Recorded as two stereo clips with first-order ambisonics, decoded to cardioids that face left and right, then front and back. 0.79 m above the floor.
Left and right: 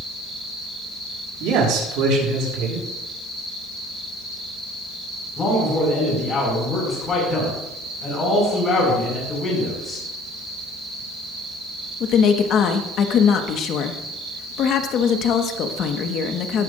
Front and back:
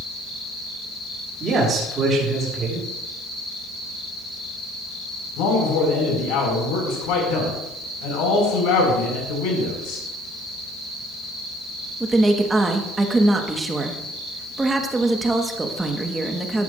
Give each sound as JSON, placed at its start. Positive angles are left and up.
{"t": 1.4, "sound": "a man speaking", "azimuth_deg": -115, "distance_m": 6.0}
{"t": 5.4, "sound": "a man speaking", "azimuth_deg": 20, "distance_m": 5.5}
{"t": 12.0, "sound": "a woman speaking", "azimuth_deg": 110, "distance_m": 1.2}